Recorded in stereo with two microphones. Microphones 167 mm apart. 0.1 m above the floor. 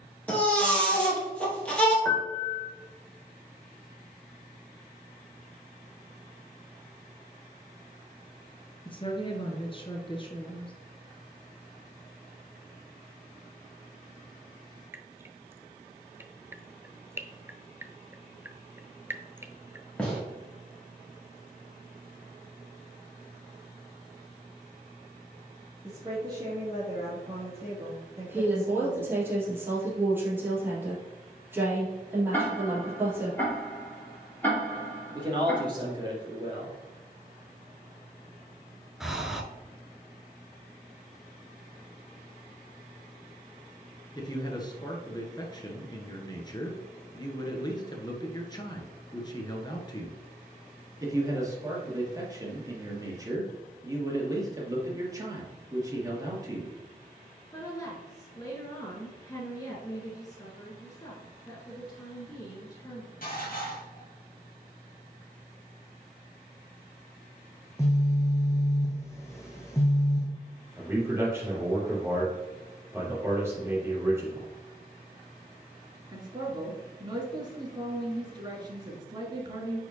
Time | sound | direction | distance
0.3 | a baby crying | 5° left (ahead or behind) | 2 m
2.0 | a piano | 10° left (ahead or behind) | 0.8 m
8.8 | a woman speaking | 30° left (ahead or behind) | 1.2 m
14.9 | dripping | 15° right (ahead or behind) | 0.5 m
20.0 | a gunshot | 5° left (ahead or behind) | 3 m
25.8 | a woman speaking | 25° right (ahead or behind) | 3 m
28.3 | a woman speaking | 15° right (ahead or behind) | 3 m
32.3 | ticking | 10° left (ahead or behind) | 2.5 m
35.1 | a man speaking | 25° right (ahead or behind) | 3 m
39.0 | breathing | centre (ahead or behind) | 0.8 m
44.1 | a man speaking | 25° left (ahead or behind) | 1.2 m
51.0 | a man speaking | 20° right (ahead or behind) | 2.5 m
57.5 | a woman speaking | 20° left (ahead or behind) | 1.4 m
63.2 | dishes clattering | 60° left (ahead or behind) | 2 m
67.8 | a phone buzzing | 15° left (ahead or behind) | 1.5 m
70.8 | a man speaking | 15° right (ahead or behind) | 3 m
76.1 | a man speaking | 25° right (ahead or behind) | 1.7 m